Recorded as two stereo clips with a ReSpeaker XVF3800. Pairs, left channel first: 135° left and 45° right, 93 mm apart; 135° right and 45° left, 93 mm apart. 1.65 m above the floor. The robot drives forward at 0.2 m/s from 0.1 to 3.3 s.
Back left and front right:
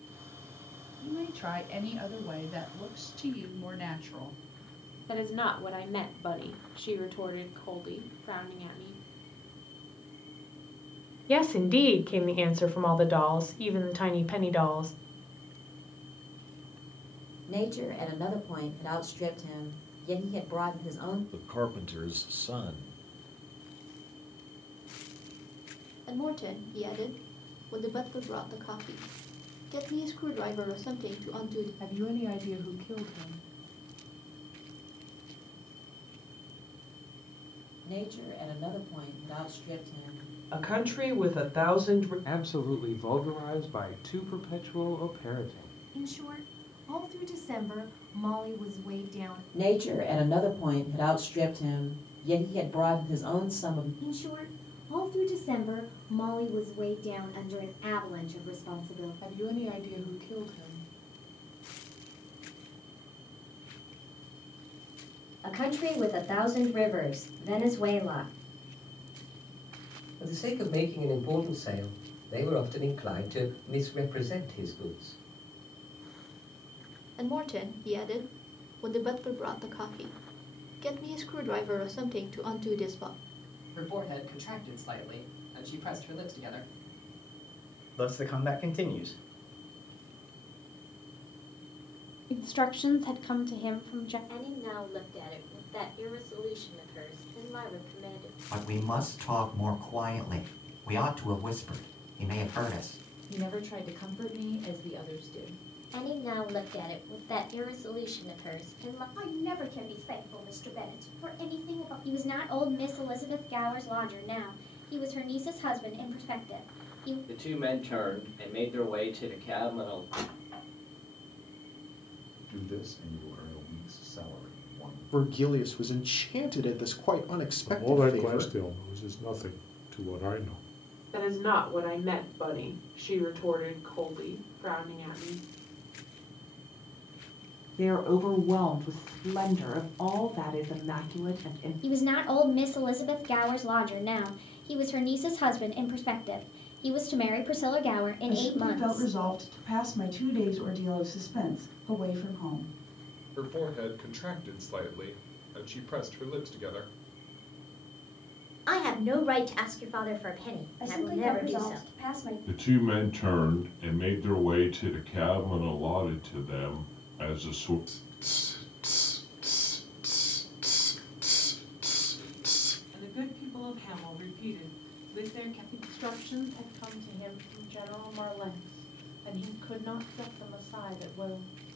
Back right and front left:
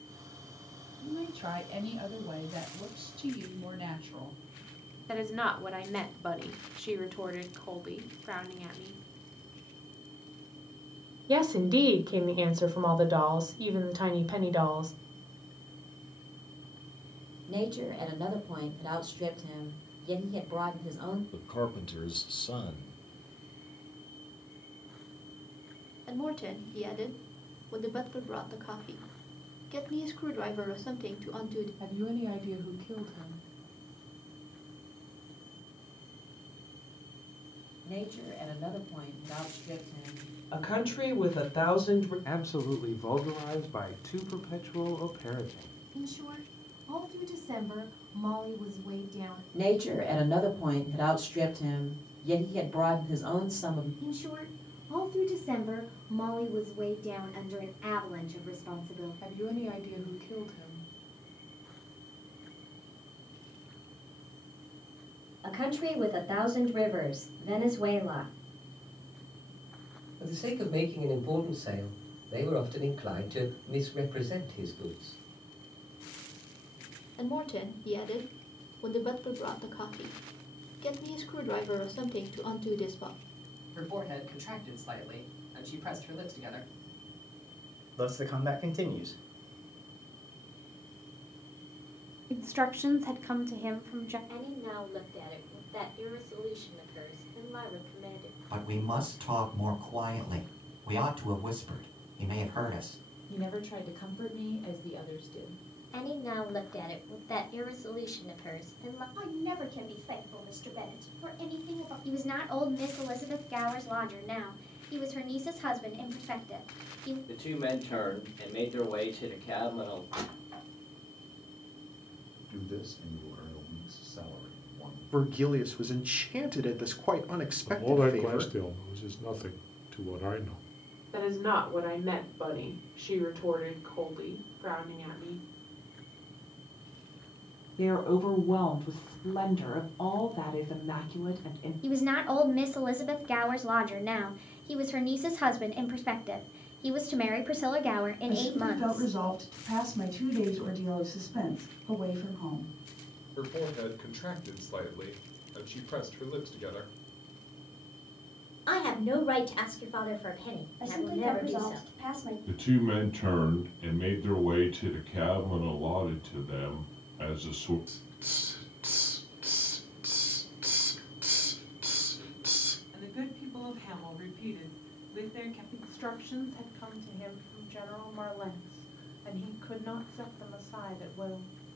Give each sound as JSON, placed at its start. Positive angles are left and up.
{"t": 1.0, "sound": "a woman speaking", "azimuth_deg": 30, "distance_m": 1.2}
{"t": 5.1, "sound": "a woman speaking", "azimuth_deg": 130, "distance_m": 0.6}
{"t": 11.3, "sound": "a woman speaking", "azimuth_deg": 60, "distance_m": 0.5}
{"t": 17.5, "sound": "a woman speaking", "azimuth_deg": 80, "distance_m": 0.8}
{"t": 21.3, "sound": "a man speaking", "azimuth_deg": -110, "distance_m": 0.5}
{"t": 26.1, "sound": "a woman speaking", "azimuth_deg": 150, "distance_m": 0.6}
{"t": 31.8, "sound": "a woman speaking", "azimuth_deg": 70, "distance_m": 1.2}
{"t": 37.8, "sound": "a woman speaking", "azimuth_deg": 160, "distance_m": 1.3}
{"t": 40.5, "sound": "a woman speaking", "azimuth_deg": -115, "distance_m": 1.0}
{"t": 42.2, "sound": "a man speaking", "azimuth_deg": 175, "distance_m": 0.5}
{"t": 45.9, "sound": "a woman speaking", "azimuth_deg": 40, "distance_m": 0.8}
{"t": 49.5, "sound": "a woman speaking", "azimuth_deg": 130, "distance_m": 1.1}
{"t": 54.0, "sound": "a woman speaking", "azimuth_deg": 120, "distance_m": 0.8}
{"t": 59.2, "sound": "a woman speaking", "azimuth_deg": 170, "distance_m": 0.9}
{"t": 65.4, "sound": "a woman speaking", "azimuth_deg": 80, "distance_m": 2.0}
{"t": 70.2, "sound": "a man speaking", "azimuth_deg": 80, "distance_m": 1.9}
{"t": 77.2, "sound": "a woman speaking", "azimuth_deg": -130, "distance_m": 0.6}
{"t": 83.8, "sound": "a man speaking", "azimuth_deg": 105, "distance_m": 1.9}
{"t": 88.0, "sound": "a man speaking", "azimuth_deg": 70, "distance_m": 0.7}
{"t": 92.3, "sound": "a woman speaking", "azimuth_deg": 105, "distance_m": 0.5}
{"t": 94.3, "sound": "a woman speaking", "azimuth_deg": 95, "distance_m": 1.8}
{"t": 98.5, "sound": "a man speaking", "azimuth_deg": 65, "distance_m": 1.8}
{"t": 103.3, "sound": "a woman speaking", "azimuth_deg": -165, "distance_m": 1.5}
{"t": 105.9, "sound": "a woman speaking", "azimuth_deg": 180, "distance_m": 0.8}
{"t": 109.2, "sound": "a woman speaking", "azimuth_deg": 85, "distance_m": 2.0}
{"t": 112.0, "sound": "a woman speaking", "azimuth_deg": 140, "distance_m": 1.1}
{"t": 117.3, "sound": "a man speaking", "azimuth_deg": -160, "distance_m": 1.0}
{"t": 120.1, "sound": "crushing", "azimuth_deg": 95, "distance_m": 2.5}
{"t": 122.5, "sound": "a man speaking", "azimuth_deg": 80, "distance_m": 1.5}
{"t": 125.1, "sound": "a man speaking", "azimuth_deg": 120, "distance_m": 0.6}
{"t": 127.7, "sound": "a man speaking", "azimuth_deg": 160, "distance_m": 0.5}
{"t": 131.1, "sound": "a woman speaking", "azimuth_deg": 95, "distance_m": 2.0}
{"t": 137.8, "sound": "a woman speaking", "azimuth_deg": -165, "distance_m": 0.6}
{"t": 141.8, "sound": "a woman speaking", "azimuth_deg": 120, "distance_m": 0.7}
{"t": 148.3, "sound": "a woman speaking", "azimuth_deg": 95, "distance_m": 2.5}
{"t": 153.3, "sound": "a man speaking", "azimuth_deg": -130, "distance_m": 0.7}
{"t": 158.7, "sound": "a woman speaking", "azimuth_deg": -140, "distance_m": 1.0}
{"t": 160.8, "sound": "a woman speaking", "azimuth_deg": 70, "distance_m": 1.8}
{"t": 162.5, "sound": "a man speaking", "azimuth_deg": 50, "distance_m": 1.9}
{"t": 167.9, "sound": "a hiss", "azimuth_deg": 90, "distance_m": 0.7}
{"t": 172.9, "sound": "a woman speaking", "azimuth_deg": 105, "distance_m": 1.9}
{"t": 175.7, "sound": "a woman speaking", "azimuth_deg": 160, "distance_m": 1.0}